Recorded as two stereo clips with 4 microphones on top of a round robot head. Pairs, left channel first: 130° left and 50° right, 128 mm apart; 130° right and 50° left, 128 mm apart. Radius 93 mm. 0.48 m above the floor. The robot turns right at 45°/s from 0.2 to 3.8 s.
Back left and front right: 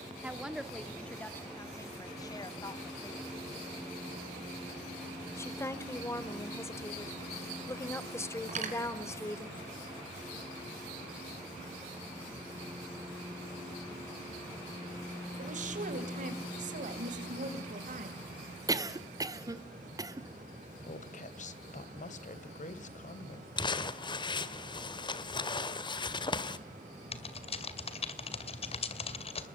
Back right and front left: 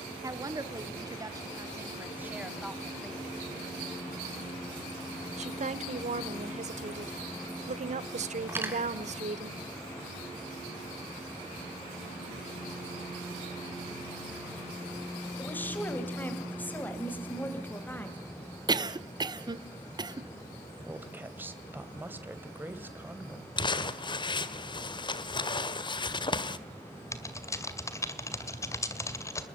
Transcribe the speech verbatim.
How wonderfully the introduction comes in for a share of thoughtful treatment. She thanked me warmly and hesitated, looking up the street and down the street. It was surely time for Priscilla and Missus Morgan to arrive. Old cats thought mustard the greatest condiment.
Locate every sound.
0.2 s a woman speaking: 20° left, 1.4 m; by 3.2 s 155° left, 1.4 m
5.4 s a woman speaking: 65° left, 1.7 m
8.5 s cutlery clinking: 25° right, 4 m
15.4 s a woman speaking: 55° right, 3 m
18.7 s a cough: 5° left, 1.7 m
20.9 s a woman speaking: 125° left, 3 m
23.6 s crumpling: straight behind, 1.6 m
27.1 s typing on a keyboard: 165° left, 2 m